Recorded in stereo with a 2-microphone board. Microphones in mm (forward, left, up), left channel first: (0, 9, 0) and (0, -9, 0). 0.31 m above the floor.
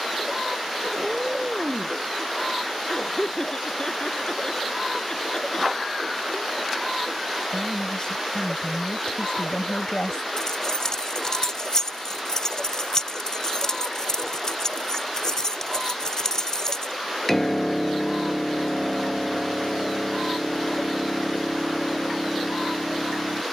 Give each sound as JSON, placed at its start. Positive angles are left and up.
{"t": 0.9, "sound": "a cat meowing", "side_deg": -35}
{"t": 2.9, "sound": "laughter", "side_deg": 30}
{"t": 7.5, "sound": "a woman speaking", "side_deg": 50}
{"t": 10.4, "sound": "keys jangling", "side_deg": 35}
{"t": 17.3, "sound": "a piano", "side_deg": 5}